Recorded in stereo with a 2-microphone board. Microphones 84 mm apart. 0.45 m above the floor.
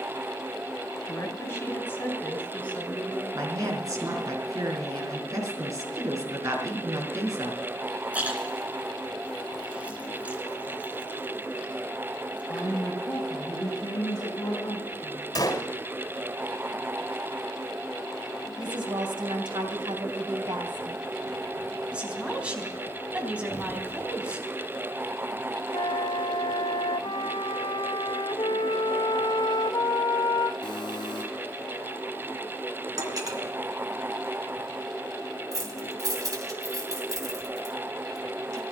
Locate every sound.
1.1 s a woman speaking: 35° left (ahead or behind), 3 m; by 3.2 s 10° left (ahead or behind), 4.5 m
3.3 s a woman speaking: 40° right (ahead or behind), 5 m
8.1 s a splash: 15° right (ahead or behind), 2.5 m
12.5 s a woman speaking: 40° left (ahead or behind), 4 m
15.3 s a gunshot: 50° left (ahead or behind), 1.8 m
18.6 s a woman speaking: 70° right (ahead or behind), 3 m
21.9 s a woman speaking: 15° right (ahead or behind), 3.5 m
23.5 s an explosion: 35° right (ahead or behind), 2.5 m
25.7 s a flute: 70° left (ahead or behind), 0.7 m
30.6 s a buzzer: 60° left (ahead or behind), 4.5 m
33.0 s cutlery clinking: 45° right (ahead or behind), 2.5 m
35.5 s keys jangling: 45° right (ahead or behind), 2.5 m